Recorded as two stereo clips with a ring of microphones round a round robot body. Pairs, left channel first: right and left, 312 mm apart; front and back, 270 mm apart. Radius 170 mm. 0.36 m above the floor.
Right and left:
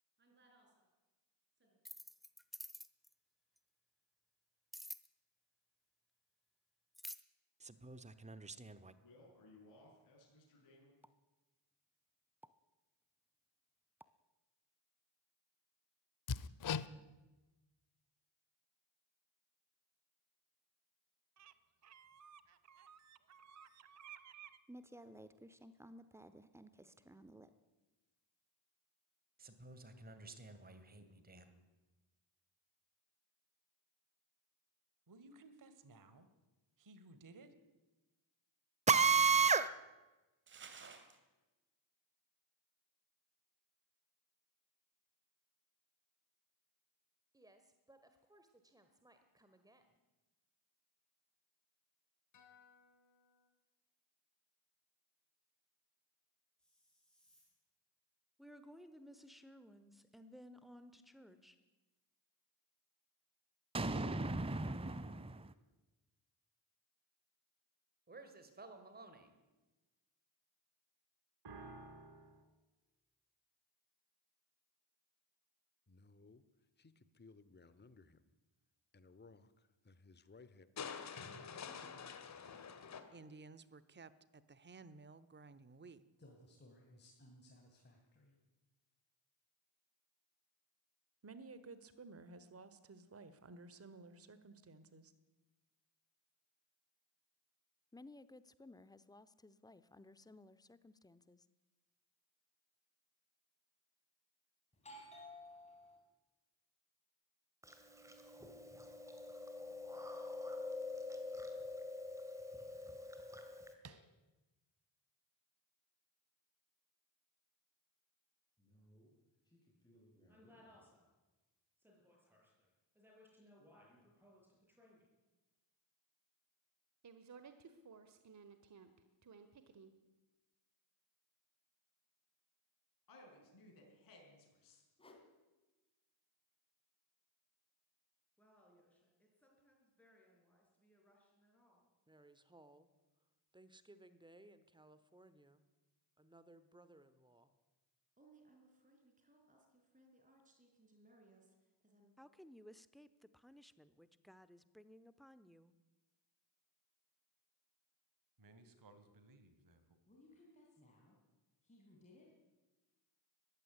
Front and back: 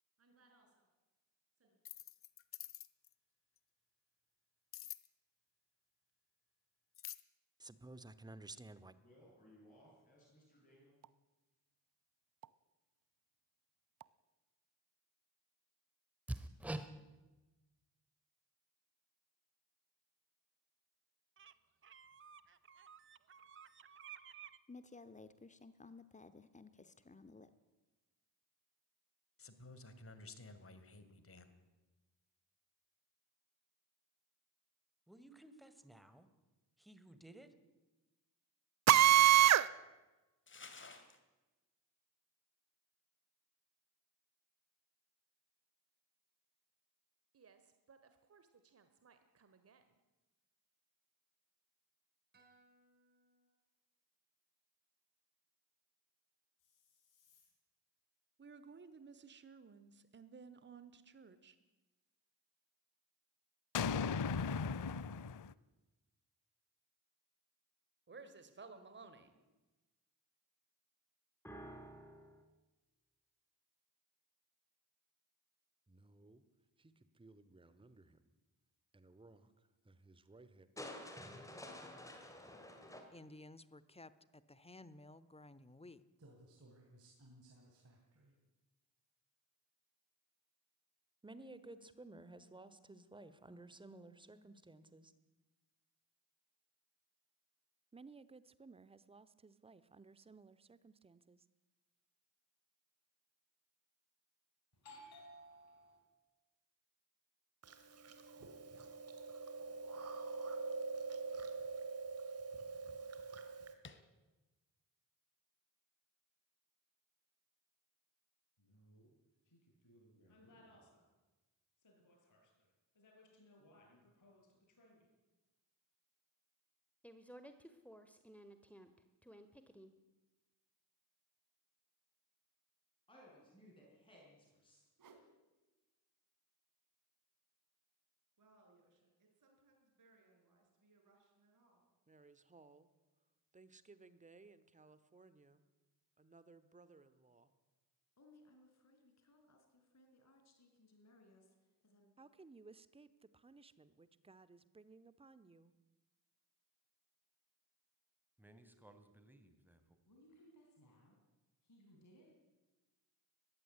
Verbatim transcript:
अनभारा चलो Suppose I can understand why. Well, are you off? asked Mister Damon. Mitya laid Grushenka on the bed and kissed her on the lip. Suppose I can understand why you hate me, Dan. Will you confess now? He who did it? Yes, but of course the chance might come again. We were going to Missus Sherwin's and then on to church. Where's this fellow Maloney? No, he could feel the ground under him, and a rock that his right hand... Indians were kept at the hand mill grinding wheat. Still, the story was unsatisfactory. Many a good swimmer has lost his life under similar circumstances. Many a good swimmer has lost his life under similar circumstances. I'm glad also, said the voice harshly, as I wish to know why you propose to betray me. They resorted to force in an attempt to end picketing. I always knew that heads were... Well, Yosha, it's sometimes very unwise to be a Russian at all. Mary's Hall, Thanksgiving Day in California, another brother-in-law. Only I'm afraid we cannot ask your friend the Archdeacon to marry us, as I'm... How can you escape the punishment which God is bringing upon you? Many scholars believe, therefore. Will you confess now? He who did it?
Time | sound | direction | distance
0.2 | a woman speaking | 145° left | 5.5 m
1.9 | keys jangling | straight ahead | 0.8 m
7.6 | a man speaking | 125° left | 1.1 m
9.0 | a man speaking | 65° right | 6.5 m
11.0 | a pop | 175° left | 0.7 m
16.3 | hammering | 95° right | 0.8 m
21.4 | a bird | 130° left | 0.8 m
24.7 | a woman speaking | 15° left | 1.0 m
29.4 | a man speaking | 30° left | 2.5 m
35.1 | a woman speaking | 90° left | 1.9 m
38.9 | a drill | 160° left | 0.8 m
40.5 | crumpling | 40° left | 2.5 m
47.3 | a woman speaking | 165° left | 1.5 m
52.3 | a guitar | 120° right | 3.5 m
56.6 | a hiss | 5° right | 6.5 m
58.4 | a woman speaking | straight behind | 1.2 m
63.8 | an explosion | 15° left | 0.6 m
68.1 | a man speaking | 145° left | 2.5 m
71.5 | a piano | 80° left | 2.5 m
75.9 | a man speaking | 120° right | 1.2 m
80.8 | crushing | 75° right | 2 m
83.1 | a woman speaking | 55° left | 1.0 m
86.2 | a man speaking | 145° right | 3 m
91.2 | a woman speaking | 110° left | 1.6 m
97.9 | a woman speaking | 150° right | 0.8 m
104.7 | a doorbell | 20° right | 4.5 m
107.6 | chewing | 170° left | 2.5 m
113.8 | tapping | 45° left | 1.5 m
118.6 | a man speaking | 15° right | 8.5 m
120.3 | a woman speaking | 5° left | 7.5 m
127.0 | a woman speaking | 85° left | 1.4 m
133.1 | a woman speaking | 75° right | 6 m
135.0 | a whoosh | 165° right | 3 m
138.4 | a woman speaking | 175° right | 6 m
142.1 | a woman speaking | 150° left | 1.3 m
148.2 | a woman speaking | 25° left | 4.5 m
152.2 | a woman speaking | straight behind | 0.9 m
158.4 | a man speaking | 95° left | 2.5 m
160.1 | a woman speaking | 25° right | 3.5 m